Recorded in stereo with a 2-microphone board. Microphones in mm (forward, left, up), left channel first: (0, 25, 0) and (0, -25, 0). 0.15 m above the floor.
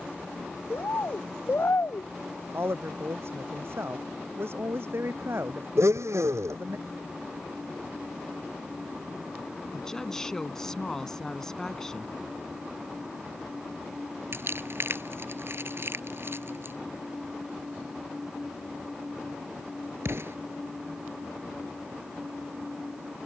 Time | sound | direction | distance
0.7 | a bird | 60° left (ahead or behind) | ?
2.5 | a woman speaking | 55° right (ahead or behind) | ?
5.8 | a blender | 75° right (ahead or behind) | ?
9.7 | a woman speaking | 10° left (ahead or behind) | ?
14.3 | crumpling | 55° right (ahead or behind) | ?
20.1 | an explosion | 60° right (ahead or behind) | ?